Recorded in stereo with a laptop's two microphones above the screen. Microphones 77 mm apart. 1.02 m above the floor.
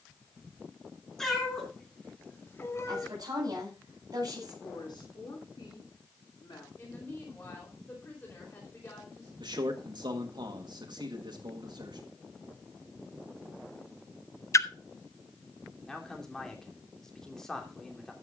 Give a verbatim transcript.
As for Tonya, though she scores four feet. In the meanwhile, the prisoner has begun to... A short and sullen pause succeeded this bold assertion. Now comes Mayakin, speaking softly and without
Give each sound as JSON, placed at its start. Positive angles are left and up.
{"t": 1.2, "sound": "a cat meowing", "side_deg": 5, "distance_m": 3.0}
{"t": 2.9, "sound": "a woman speaking", "side_deg": -60, "distance_m": 4.5}
{"t": 4.6, "sound": "a woman speaking", "side_deg": 65, "distance_m": 7.5}
{"t": 6.8, "sound": "a woman speaking", "side_deg": 30, "distance_m": 4.0}
{"t": 9.4, "sound": "a man speaking", "side_deg": -70, "distance_m": 1.5}
{"t": 14.5, "sound": "a splash", "side_deg": 40, "distance_m": 0.8}
{"t": 15.9, "sound": "a man speaking", "side_deg": 5, "distance_m": 2.5}